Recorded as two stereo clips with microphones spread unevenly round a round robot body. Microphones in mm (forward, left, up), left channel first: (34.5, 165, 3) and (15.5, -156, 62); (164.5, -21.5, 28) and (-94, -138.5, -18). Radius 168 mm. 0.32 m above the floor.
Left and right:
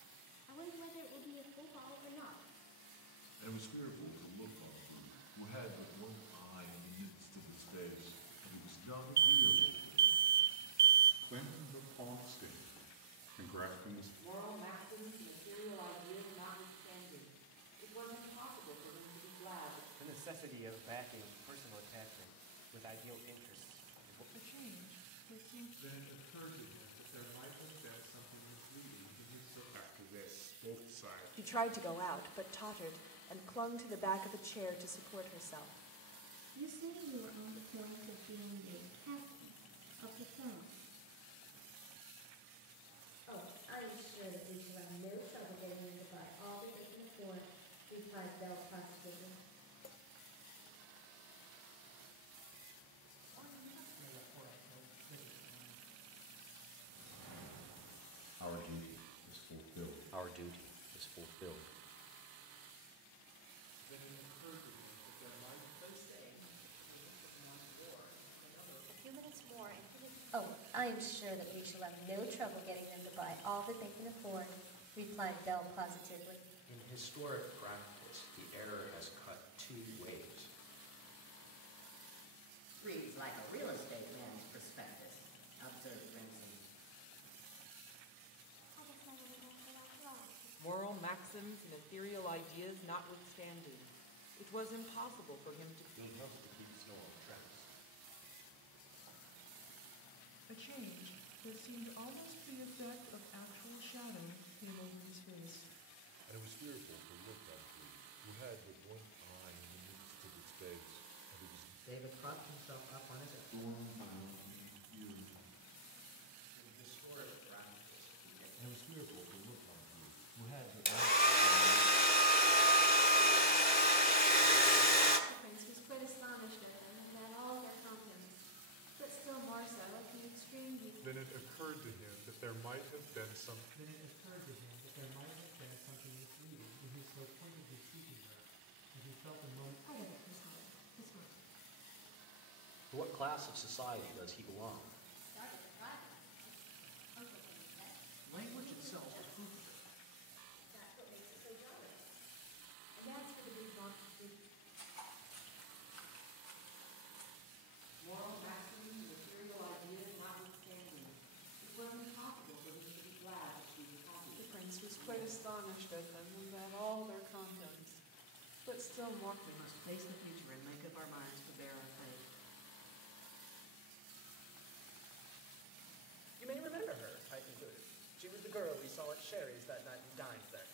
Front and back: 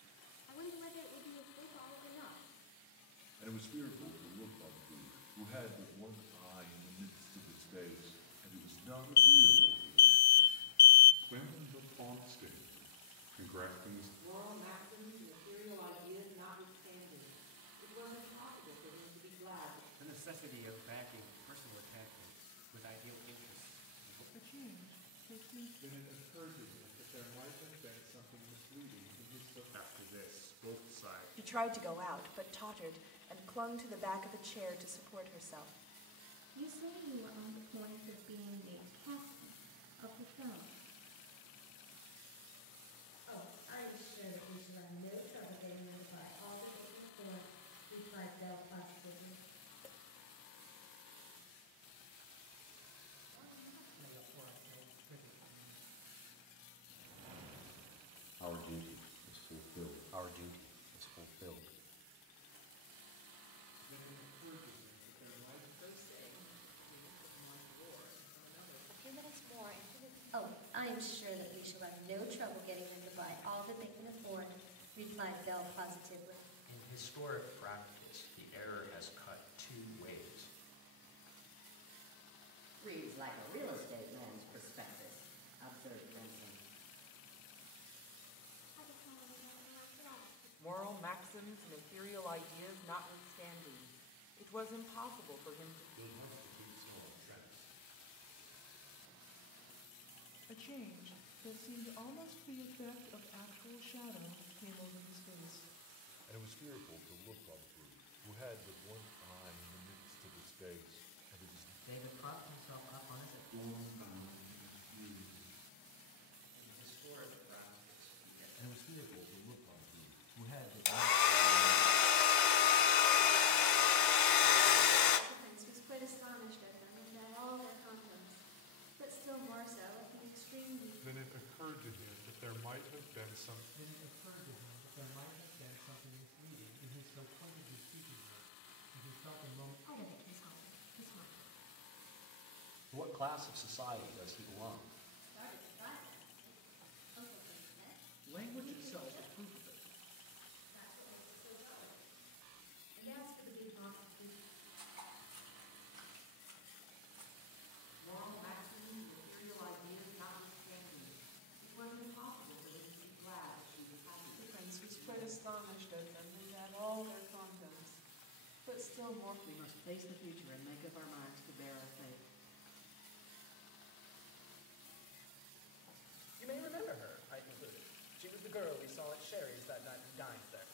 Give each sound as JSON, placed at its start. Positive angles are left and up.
{"t": 0.5, "sound": "a woman speaking", "azimuth_deg": 55, "distance_m": 2.5}
{"t": 3.4, "sound": "a man speaking", "azimuth_deg": 120, "distance_m": 3.0}
{"t": 9.2, "sound": "an alarm", "azimuth_deg": -30, "distance_m": 1.0}
{"t": 11.2, "sound": "a man speaking", "azimuth_deg": 165, "distance_m": 3.5}
{"t": 14.2, "sound": "a woman speaking", "azimuth_deg": 160, "distance_m": 8.5}
{"t": 20.0, "sound": "a man speaking", "azimuth_deg": -175, "distance_m": 1.3}
{"t": 24.3, "sound": "a woman speaking", "azimuth_deg": 100, "distance_m": 1.8}
{"t": 25.8, "sound": "a man speaking", "azimuth_deg": 135, "distance_m": 3.5}
{"t": 29.7, "sound": "a man speaking", "azimuth_deg": -145, "distance_m": 2.5}
{"t": 31.4, "sound": "a woman speaking", "azimuth_deg": 135, "distance_m": 1.0}
{"t": 36.5, "sound": "a woman speaking", "azimuth_deg": -145, "distance_m": 3.0}
{"t": 43.3, "sound": "a woman speaking", "azimuth_deg": 40, "distance_m": 4.0}
{"t": 49.8, "sound": "a clink", "azimuth_deg": 95, "distance_m": 1.0}
{"t": 53.3, "sound": "a man speaking", "azimuth_deg": -175, "distance_m": 3.0}
{"t": 56.9, "sound": "a whoosh", "azimuth_deg": 145, "distance_m": 6.0}
{"t": 58.4, "sound": "a man speaking", "azimuth_deg": 85, "distance_m": 1.5}
{"t": 60.1, "sound": "a man speaking", "azimuth_deg": 155, "distance_m": 1.0}
{"t": 63.9, "sound": "a man speaking", "azimuth_deg": 150, "distance_m": 7.5}
{"t": 65.8, "sound": "a woman speaking", "azimuth_deg": 60, "distance_m": 4.5}
{"t": 68.9, "sound": "a woman speaking", "azimuth_deg": -145, "distance_m": 1.3}
{"t": 70.3, "sound": "a woman speaking", "azimuth_deg": 175, "distance_m": 1.7}
{"t": 76.7, "sound": "a man speaking", "azimuth_deg": 45, "distance_m": 3.0}
{"t": 82.8, "sound": "a woman speaking", "azimuth_deg": 140, "distance_m": 5.0}
{"t": 88.8, "sound": "a woman speaking", "azimuth_deg": 65, "distance_m": 3.5}
{"t": 90.6, "sound": "a woman speaking", "azimuth_deg": 110, "distance_m": 1.0}
{"t": 96.0, "sound": "a man speaking", "azimuth_deg": 170, "distance_m": 5.5}
{"t": 100.5, "sound": "a woman speaking", "azimuth_deg": 95, "distance_m": 1.5}
{"t": 106.3, "sound": "a man speaking", "azimuth_deg": -100, "distance_m": 1.0}
{"t": 111.8, "sound": "a man speaking", "azimuth_deg": 35, "distance_m": 3.0}
{"t": 113.5, "sound": "a man speaking", "azimuth_deg": 165, "distance_m": 5.5}
{"t": 116.5, "sound": "a man speaking", "azimuth_deg": -165, "distance_m": 6.0}
{"t": 118.6, "sound": "a man speaking", "azimuth_deg": 20, "distance_m": 2.5}
{"t": 120.8, "sound": "a hair dryer", "azimuth_deg": 25, "distance_m": 1.4}
{"t": 125.3, "sound": "a woman speaking", "azimuth_deg": 170, "distance_m": 3.5}
{"t": 131.0, "sound": "a man speaking", "azimuth_deg": 175, "distance_m": 1.3}
{"t": 133.8, "sound": "a man speaking", "azimuth_deg": -145, "distance_m": 2.5}
{"t": 139.8, "sound": "a woman speaking", "azimuth_deg": 25, "distance_m": 4.0}
{"t": 142.9, "sound": "a man speaking", "azimuth_deg": 155, "distance_m": 1.7}
{"t": 145.2, "sound": "a woman speaking", "azimuth_deg": 145, "distance_m": 8.5}
{"t": 148.3, "sound": "a man speaking", "azimuth_deg": 105, "distance_m": 2.5}
{"t": 150.7, "sound": "a woman speaking", "azimuth_deg": 40, "distance_m": 5.0}
{"t": 153.0, "sound": "a woman speaking", "azimuth_deg": 45, "distance_m": 5.0}
{"t": 154.4, "sound": "footsteps", "azimuth_deg": 140, "distance_m": 4.5}
{"t": 158.0, "sound": "a woman speaking", "azimuth_deg": 30, "distance_m": 9.5}
{"t": 164.4, "sound": "a woman speaking", "azimuth_deg": 160, "distance_m": 1.7}
{"t": 169.4, "sound": "a man speaking", "azimuth_deg": 75, "distance_m": 2.5}
{"t": 176.4, "sound": "a man speaking", "azimuth_deg": 20, "distance_m": 1.5}